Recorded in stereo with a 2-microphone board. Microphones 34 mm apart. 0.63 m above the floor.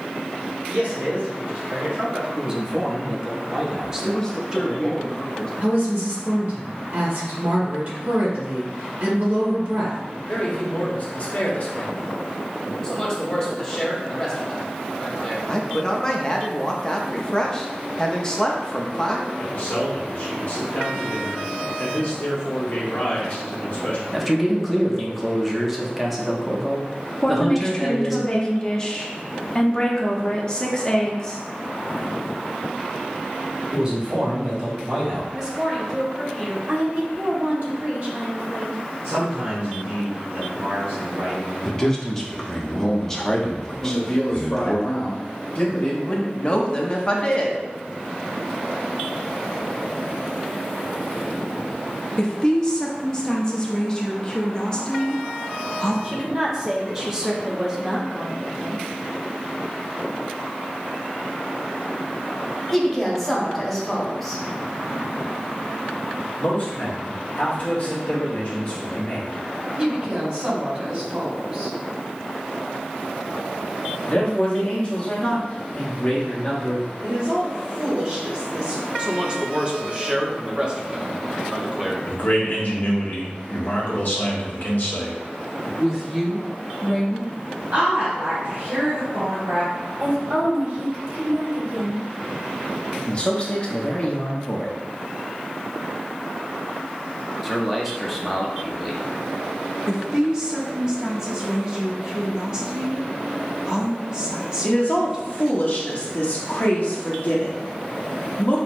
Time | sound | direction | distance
0.7 | a man speaking | 40° right (ahead or behind) | 1.3 m
2.4 | a man speaking | 15° right (ahead or behind) | 0.7 m
4.0 | a man speaking | 20° left (ahead or behind) | 0.6 m
5.6 | a woman speaking | 55° right (ahead or behind) | 1.7 m
10.3 | a man speaking | 40° left (ahead or behind) | 0.9 m
12.8 | a man speaking | 25° left (ahead or behind) | 1.3 m
15.5 | a man speaking | 20° left (ahead or behind) | 0.5 m
19.4 | a man speaking | 50° left (ahead or behind) | 1.4 m
24.1 | a man speaking | centre (ahead or behind) | 0.7 m
27.2 | a woman speaking | 20° left (ahead or behind) | 0.7 m
33.7 | a man speaking | 25° right (ahead or behind) | 1.9 m
35.3 | a woman speaking | 15° right (ahead or behind) | 1.2 m
36.7 | a woman speaking | 60° right (ahead or behind) | 1.7 m
39.0 | a man speaking | 50° right (ahead or behind) | 1.7 m
41.6 | a man speaking | 10° left (ahead or behind) | 0.8 m
43.8 | a man speaking | 55° left (ahead or behind) | 1.6 m
46.1 | a woman speaking | 30° left (ahead or behind) | 0.6 m
52.2 | a woman speaking | 20° left (ahead or behind) | 0.6 m
56.0 | a woman speaking | 20° right (ahead or behind) | 0.8 m
62.7 | a woman speaking | 5° left (ahead or behind) | 1.0 m
66.4 | a man speaking | 40° left (ahead or behind) | 1.4 m
69.8 | a woman speaking | 30° right (ahead or behind) | 1.7 m
74.0 | a man speaking | 30° left (ahead or behind) | 1.1 m
77.0 | a woman speaking | 25° right (ahead or behind) | 0.9 m
79.0 | a man speaking | 25° right (ahead or behind) | 0.7 m
82.1 | a man speaking | 55° left (ahead or behind) | 1.1 m
85.8 | a woman speaking | 15° right (ahead or behind) | 0.9 m
87.7 | a woman speaking | 70° right (ahead or behind) | 1.8 m
90.0 | a woman speaking | 50° right (ahead or behind) | 1.9 m
93.1 | a man speaking | 30° left (ahead or behind) | 0.7 m
97.4 | a man speaking | centre (ahead or behind) | 0.7 m
99.9 | a woman speaking | 20° right (ahead or behind) | 0.9 m
104.6 | a woman speaking | 50° left (ahead or behind) | 1.0 m